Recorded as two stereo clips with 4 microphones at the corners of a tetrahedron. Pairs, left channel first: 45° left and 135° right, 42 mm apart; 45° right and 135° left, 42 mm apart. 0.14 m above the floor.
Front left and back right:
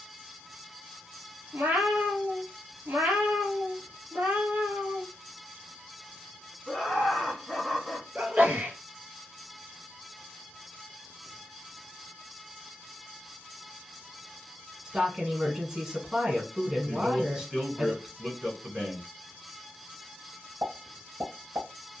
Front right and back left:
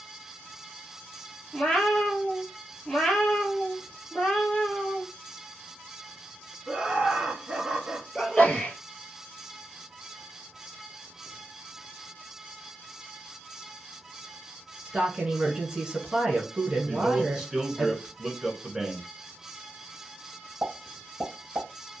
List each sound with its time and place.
1.5 s a cat meowing: 120° right, 1.2 m
6.7 s laughter: 155° left, 1.3 m
8.2 s a sneeze: 110° right, 2 m
14.8 s a woman speaking: 175° left, 1.1 m
16.9 s a man speaking: 175° right, 1.1 m
20.6 s a pop: 160° right, 1.7 m